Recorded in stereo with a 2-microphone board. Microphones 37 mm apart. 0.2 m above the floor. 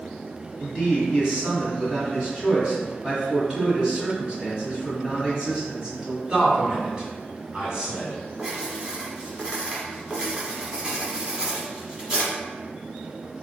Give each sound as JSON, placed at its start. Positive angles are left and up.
{"t": 0.6, "sound": "a man speaking", "side_deg": -25, "distance_m": 1.5}
{"t": 6.3, "sound": "a man speaking", "side_deg": -25, "distance_m": 1.7}
{"t": 8.4, "sound": "writing", "side_deg": -20, "distance_m": 1.1}